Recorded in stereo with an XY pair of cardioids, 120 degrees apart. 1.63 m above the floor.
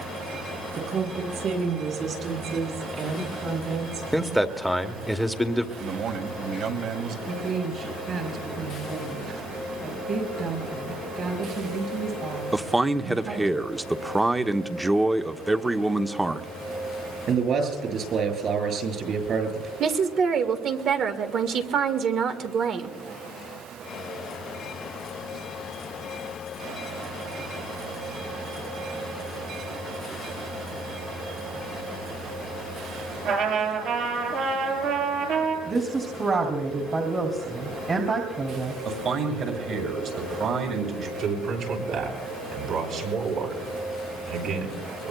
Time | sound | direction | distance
0.7 | a woman speaking | 45° right | 8 m
4.1 | a man speaking | straight ahead | 1.2 m
5.8 | a man speaking | 60° right | 2.5 m
7.3 | a woman speaking | 45° right | 5 m
12.5 | a man speaking | 10° right | 0.8 m
17.3 | a man speaking | 45° right | 8 m
19.8 | a woman speaking | 55° right | 1.7 m
33.2 | a trumpet | 65° right | 8 m
35.7 | a woman speaking | 30° right | 2.5 m
38.9 | a man speaking | 50° right | 6.5 m
41.2 | a man speaking | 60° right | 9.5 m